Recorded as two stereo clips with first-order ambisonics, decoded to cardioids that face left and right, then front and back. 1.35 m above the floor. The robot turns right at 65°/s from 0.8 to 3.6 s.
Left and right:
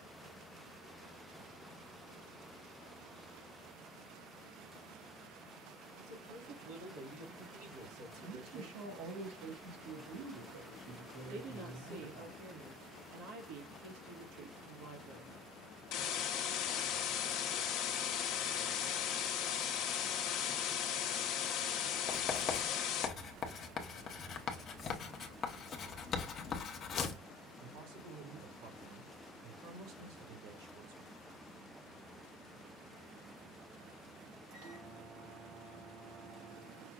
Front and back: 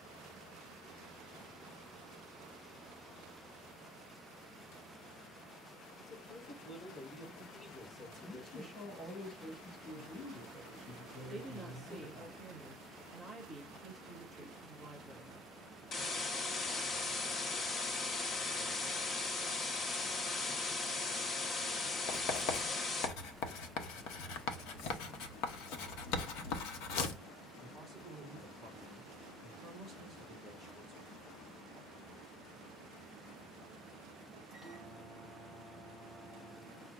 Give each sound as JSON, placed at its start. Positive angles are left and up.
{"t": 6.0, "sound": "a man speaking", "azimuth_deg": -90, "distance_m": 2.5}
{"t": 8.2, "sound": "a man speaking", "azimuth_deg": -70, "distance_m": 3.0}
{"t": 11.3, "sound": "a woman speaking", "azimuth_deg": -100, "distance_m": 3.0}
{"t": 15.9, "sound": "a hiss", "azimuth_deg": 55, "distance_m": 0.9}
{"t": 22.1, "sound": "writing", "azimuth_deg": 30, "distance_m": 0.9}
{"t": 27.6, "sound": "a man speaking", "azimuth_deg": -80, "distance_m": 1.8}
{"t": 34.5, "sound": "a microwave", "azimuth_deg": -80, "distance_m": 4.0}